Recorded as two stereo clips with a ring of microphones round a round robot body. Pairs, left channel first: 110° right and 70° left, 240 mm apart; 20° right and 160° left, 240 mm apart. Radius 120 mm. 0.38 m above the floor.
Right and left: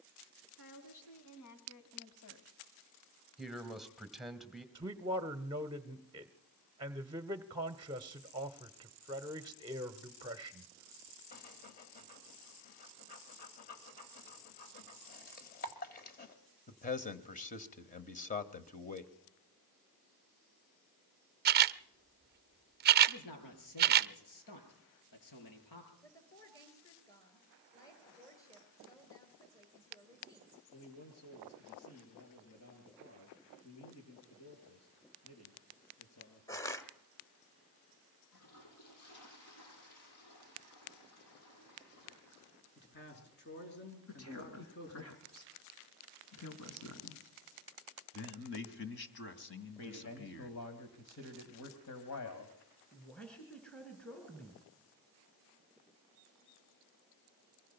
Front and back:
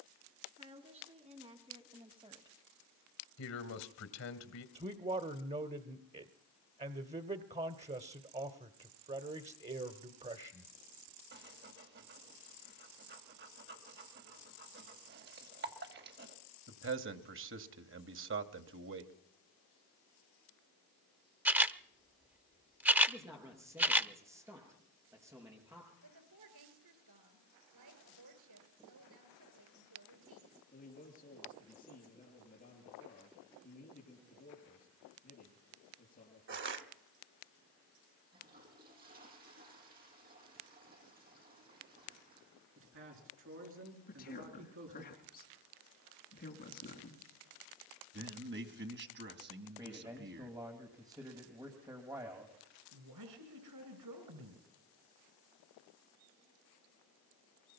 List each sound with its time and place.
0.6 s a woman speaking: 135° right, 4.5 m; by 2.6 s 130° right, 1.6 m
3.4 s a man speaking: 20° right, 1.7 m
4.8 s a man speaking: 120° left, 1.0 m
11.3 s breathing: 160° right, 2.5 m
16.7 s a man speaking: 170° right, 1.5 m
21.4 s a camera shutter: 80° left, 0.5 m
23.1 s a man speaking: 125° right, 6.5 m
26.0 s a woman speaking: 170° left, 5.5 m
30.7 s a man speaking: 85° right, 7 m
36.5 s crushing: 175° left, 1.7 m
38.3 s a toilet flushing: 145° right, 9 m
42.8 s a man speaking: 160° right, 6.5 m
44.1 s a woman speaking: 80° right, 4 m
48.1 s a man speaking: 155° right, 2.5 m
49.8 s a man speaking: 130° right, 2.5 m
52.9 s a man speaking: 160° left, 3.5 m